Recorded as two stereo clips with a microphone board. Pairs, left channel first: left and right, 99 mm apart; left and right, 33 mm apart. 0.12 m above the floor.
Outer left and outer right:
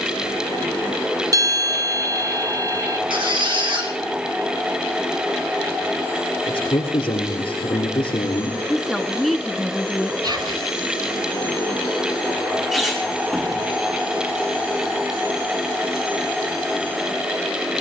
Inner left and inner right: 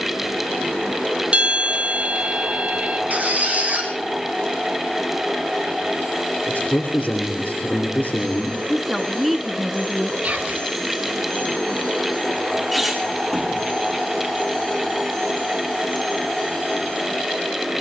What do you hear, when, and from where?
1.3 s a bell: 35° right (ahead or behind), 0.5 m
3.1 s a squeak: 60° right (ahead or behind), 4.5 m
6.5 s a man speaking: 60° left (ahead or behind), 3 m
8.7 s a woman speaking: centre (ahead or behind), 1.0 m
10.2 s whispering: 50° right (ahead or behind), 2.5 m
12.7 s a squeak: 5° right (ahead or behind), 4.5 m